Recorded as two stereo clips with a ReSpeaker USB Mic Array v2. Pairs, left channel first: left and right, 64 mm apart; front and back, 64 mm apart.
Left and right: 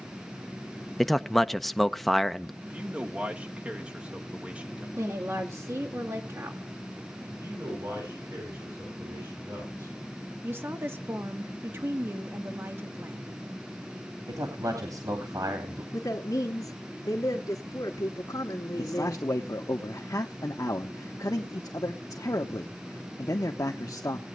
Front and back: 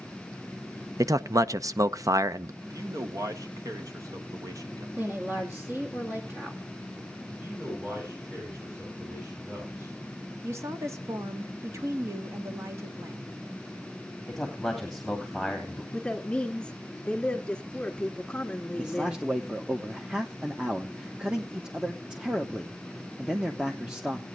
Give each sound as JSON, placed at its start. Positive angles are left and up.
{"t": 1.0, "sound": "a man speaking", "azimuth_deg": 175, "distance_m": 0.6}
{"t": 2.6, "sound": "a man speaking", "azimuth_deg": -155, "distance_m": 1.7}
{"t": 5.0, "sound": "a woman speaking", "azimuth_deg": -125, "distance_m": 1.9}
{"t": 7.3, "sound": "a man speaking", "azimuth_deg": -115, "distance_m": 9.5}
{"t": 10.4, "sound": "a woman speaking", "azimuth_deg": -140, "distance_m": 1.5}
{"t": 14.3, "sound": "a man speaking", "azimuth_deg": -90, "distance_m": 2.5}
{"t": 15.9, "sound": "a woman speaking", "azimuth_deg": 75, "distance_m": 1.9}
{"t": 18.8, "sound": "a man speaking", "azimuth_deg": 105, "distance_m": 1.1}